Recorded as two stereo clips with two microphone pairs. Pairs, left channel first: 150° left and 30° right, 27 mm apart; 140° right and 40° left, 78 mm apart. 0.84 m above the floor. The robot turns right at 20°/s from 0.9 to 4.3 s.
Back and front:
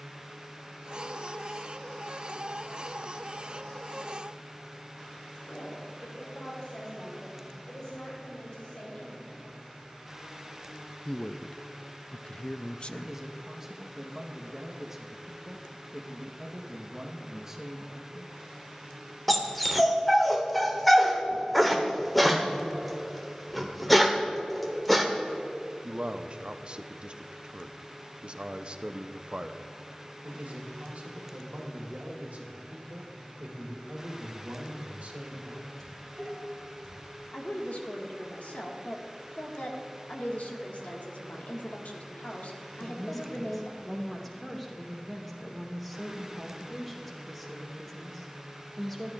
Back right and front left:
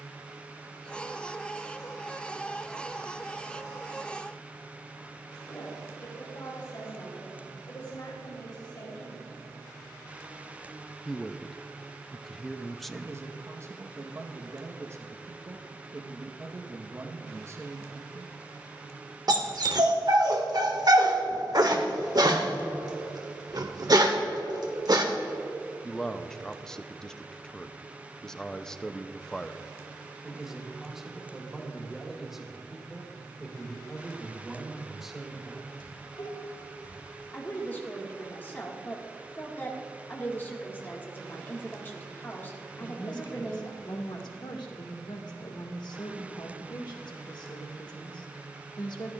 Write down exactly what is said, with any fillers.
He waited. He could hear them say, "Is it possible that among the delegates of the people, it can be other than one and the same actor?" He lounged opposite the district attorney, his eyes studying the fire. "Is it possible that among the delegates of the people, it can be other than one and the same actor?" I wouldn't wish for anything myself, but felt that, under the circumstances of my introduction to the house, I had never been able. One wants first to be convinced that one has certain qualifications for this sort of business. These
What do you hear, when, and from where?
5.3 s a woman speaking: 175° right, 4 m
11.1 s a man speaking: 130° left, 0.5 m
12.9 s a man speaking: 40° left, 1.0 m
19.3 s a dog barking: 65° left, 1.1 m
25.9 s a man speaking: 55° right, 0.5 m
30.2 s a man speaking: 45° right, 1.8 m
35.8 s dishes clattering: 145° right, 4 m
37.3 s a woman speaking: 155° left, 1.7 m
42.8 s a woman speaking: 125° right, 1.8 m